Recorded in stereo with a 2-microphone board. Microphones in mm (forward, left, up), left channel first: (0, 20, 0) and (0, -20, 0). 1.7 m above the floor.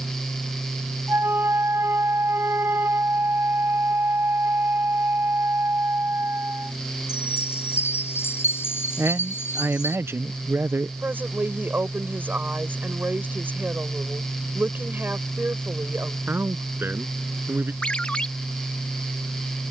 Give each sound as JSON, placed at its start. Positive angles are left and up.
{"t": 1.1, "sound": "a flute", "side_deg": -70}
{"t": 7.1, "sound": "a chime", "side_deg": 85}
{"t": 9.0, "sound": "a man speaking", "side_deg": -80}
{"t": 11.0, "sound": "a woman speaking", "side_deg": -55}
{"t": 16.3, "sound": "a man speaking", "side_deg": -60}
{"t": 17.8, "sound": "a ringtone", "side_deg": 30}